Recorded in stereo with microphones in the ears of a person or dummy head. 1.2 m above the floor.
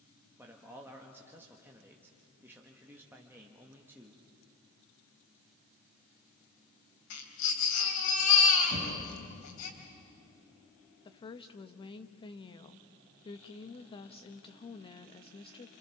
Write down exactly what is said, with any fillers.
But of all our unsuccessful candidates, we shall introduce by name only two. The first was Wang Fengao, who came with us into Honan as Mister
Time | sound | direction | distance
0.4 | a man speaking | 10° right (ahead or behind) | 1.5 m
7.1 | a baby crying | 75° left (ahead or behind) | 3.5 m
8.7 | knocking | 15° left (ahead or behind) | 9 m
11.1 | a woman speaking | 25° left (ahead or behind) | 1.1 m